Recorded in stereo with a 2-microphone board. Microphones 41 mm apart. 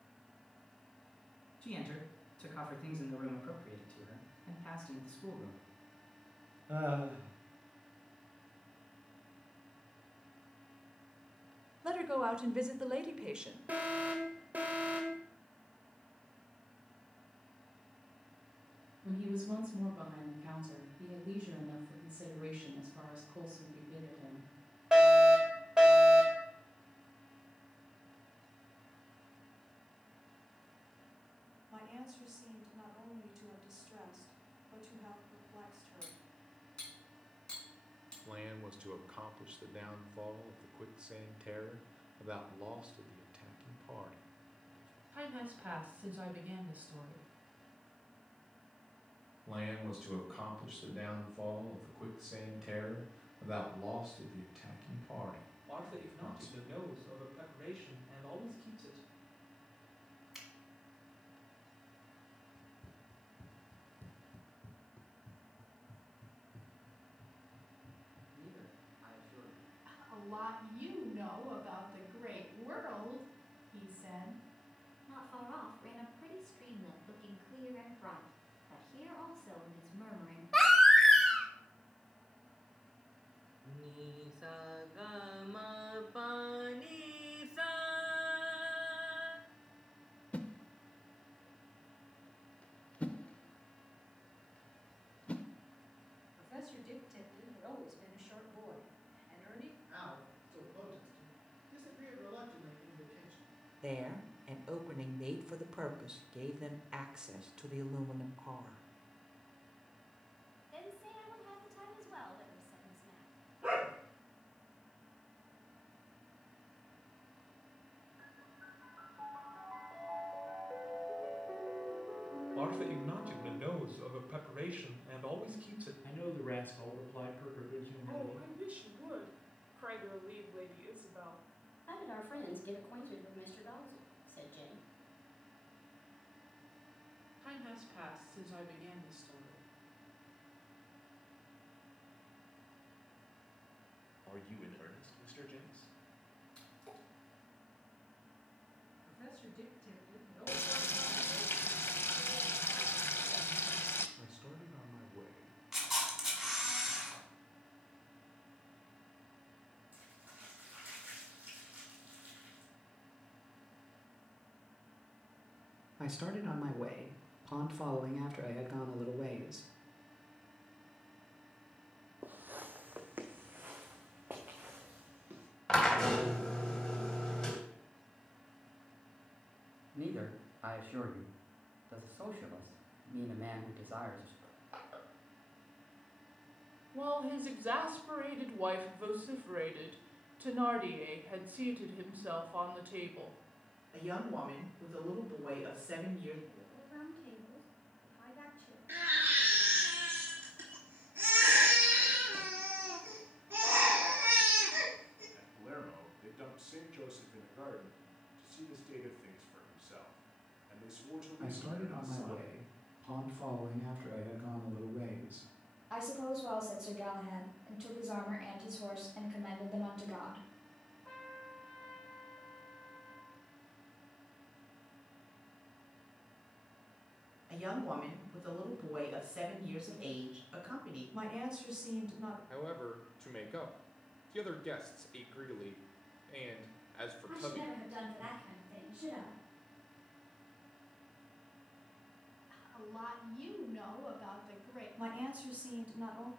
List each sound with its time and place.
1.6 s a man speaking: 25° left (ahead or behind), 3.5 m
6.7 s laughter: 55° right (ahead or behind), 1.8 m
11.8 s a woman speaking: 25° right (ahead or behind), 0.9 m
13.7 s an alarm: 45° right (ahead or behind), 1.2 m
19.0 s a woman speaking: 30° right (ahead or behind), 5 m
24.9 s a fire alarm: 20° right (ahead or behind), 2.5 m
31.7 s a woman speaking: 15° right (ahead or behind), 3 m
36.0 s cutlery clinking: 20° left (ahead or behind), 2.5 m
38.2 s a man speaking: 25° right (ahead or behind), 1.0 m
45.1 s a woman speaking: 40° right (ahead or behind), 1.8 m
49.5 s a man speaking: 5° right (ahead or behind), 2 m
55.7 s a man speaking: 20° right (ahead or behind), 2.0 m
60.3 s a finger snap: 10° right (ahead or behind), 2 m
62.5 s running footsteps: 70° left (ahead or behind), 1.3 m; by 68.2 s 5° right (ahead or behind), 2.5 m
68.3 s a man speaking: 50° right (ahead or behind), 4.5 m
69.8 s a woman speaking: 40° right (ahead or behind), 3 m
75.1 s a woman speaking: 15° left (ahead or behind), 3.5 m
80.5 s a baby crying: 5° left (ahead or behind), 1.3 m
83.6 s singing: 15° right (ahead or behind), 0.8 m
90.3 s a whoosh: 35° left (ahead or behind), 0.5 m
96.4 s a woman speaking: 10° right (ahead or behind), 2.5 m
99.9 s a man speaking: 35° right (ahead or behind), 5.5 m
103.8 s a woman speaking: 20° right (ahead or behind), 1.0 m
110.7 s a woman speaking: 5° left (ahead or behind), 2.5 m
113.6 s a dog barking: 30° right (ahead or behind), 5 m
118.2 s a piano: 20° right (ahead or behind), 1.5 m
122.5 s a man speaking: 35° right (ahead or behind), 1.6 m
126.0 s a man speaking: 50° left (ahead or behind), 2 m
128.1 s a woman speaking: 35° right (ahead or behind), 1.5 m
131.9 s a woman speaking: 55° left (ahead or behind), 2 m
137.4 s a woman speaking: 10° right (ahead or behind), 1.9 m
144.3 s a man speaking: 30° left (ahead or behind), 1.4 m
146.6 s a splash: 25° left (ahead or behind), 3.5 m
149.1 s a woman speaking: 30° left (ahead or behind), 4.5 m
150.5 s frying: 85° left, 0.5 m
154.2 s a man speaking: 20° right (ahead or behind), 1.1 m
155.7 s a camera shutter: 5° right (ahead or behind), 2.5 m
159.9 s crumpling: 45° right (ahead or behind), 4.5 m
166.0 s a man speaking: 10° right (ahead or behind), 1.1 m
172.2 s footsteps: 50° right (ahead or behind), 0.6 m
175.7 s a drill: 15° left (ahead or behind), 2 m
179.9 s a man speaking: 50° right (ahead or behind), 1.9 m
184.4 s crushing: 50° right (ahead or behind), 2.5 m
186.9 s a woman speaking: 45° right (ahead or behind), 1.2 m
193.9 s a woman speaking: 35° right (ahead or behind), 4.5 m
196.5 s a woman speaking: 40° left (ahead or behind), 3 m
198.9 s a baby crying: 65° right (ahead or behind), 3 m
205.3 s a man speaking: 15° right (ahead or behind), 1.8 m
211.4 s a man speaking: 45° right (ahead or behind), 4.5 m
215.9 s a woman speaking: centre (ahead or behind), 2.5 m
221.1 s a trumpet: 25° left (ahead or behind), 3 m
227.5 s a woman speaking: 25° right (ahead or behind), 3.5 m
231.1 s a woman speaking: 15° right (ahead or behind), 2.5 m
232.5 s a man speaking: 15° left (ahead or behind), 0.8 m
237.3 s a woman speaking: 30° right (ahead or behind), 3.5 m
242.5 s a woman speaking: 10° left (ahead or behind), 2.5 m
245.0 s a woman speaking: 35° right (ahead or behind), 2.5 m